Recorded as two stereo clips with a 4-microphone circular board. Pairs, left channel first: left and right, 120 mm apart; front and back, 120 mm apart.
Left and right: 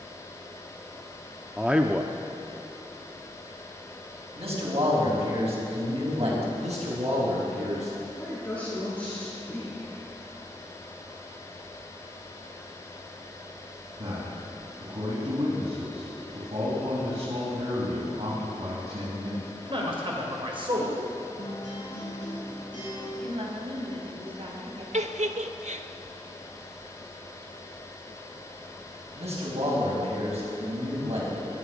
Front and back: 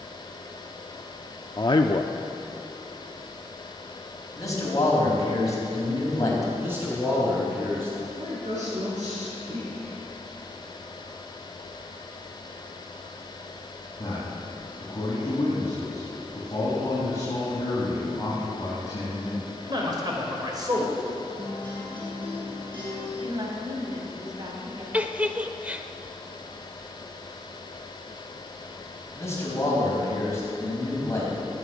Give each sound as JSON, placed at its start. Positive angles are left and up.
{"t": 1.6, "sound": "a man speaking", "azimuth_deg": -15, "distance_m": 0.7}
{"t": 4.3, "sound": "a man speaking", "azimuth_deg": -60, "distance_m": 4.5}
{"t": 6.6, "sound": "a man speaking", "azimuth_deg": -110, "distance_m": 6.0}
{"t": 8.1, "sound": "a woman speaking", "azimuth_deg": 170, "distance_m": 6.5}
{"t": 14.0, "sound": "a man speaking", "azimuth_deg": -60, "distance_m": 4.0}
{"t": 19.7, "sound": "a man speaking", "azimuth_deg": -125, "distance_m": 3.0}
{"t": 21.4, "sound": "a guitar", "azimuth_deg": 135, "distance_m": 6.5}
{"t": 23.2, "sound": "a woman speaking", "azimuth_deg": -125, "distance_m": 4.0}
{"t": 24.9, "sound": "a giggle", "azimuth_deg": -100, "distance_m": 0.7}
{"t": 29.1, "sound": "a man speaking", "azimuth_deg": -65, "distance_m": 5.0}